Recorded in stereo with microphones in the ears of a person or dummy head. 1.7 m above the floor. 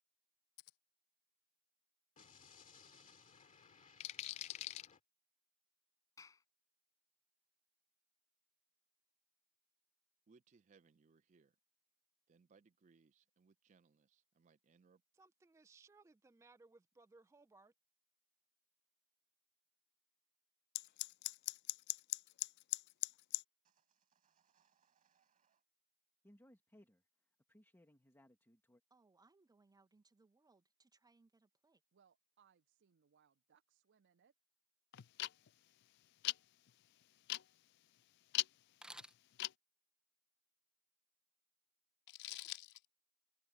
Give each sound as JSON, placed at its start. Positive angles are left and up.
{"t": 0.6, "sound": "scissors", "side_deg": 65}
{"t": 2.2, "sound": "an explosion", "side_deg": 45}
{"t": 4.0, "sound": "a rattle", "side_deg": 40}
{"t": 6.2, "sound": "a clap", "side_deg": 20}
{"t": 10.3, "sound": "a man speaking", "side_deg": -40}
{"t": 15.1, "sound": "a woman speaking", "side_deg": -15}
{"t": 20.8, "sound": "scissors", "side_deg": 60}
{"t": 23.6, "sound": "sawing", "side_deg": -40}
{"t": 26.2, "sound": "a man speaking", "side_deg": 15}
{"t": 28.9, "sound": "a woman speaking", "side_deg": -20}
{"t": 31.9, "sound": "a woman speaking", "side_deg": -65}
{"t": 34.9, "sound": "ticking", "side_deg": 65}
{"t": 38.8, "sound": "a camera shutter", "side_deg": -5}
{"t": 42.1, "sound": "crumpling", "side_deg": 70}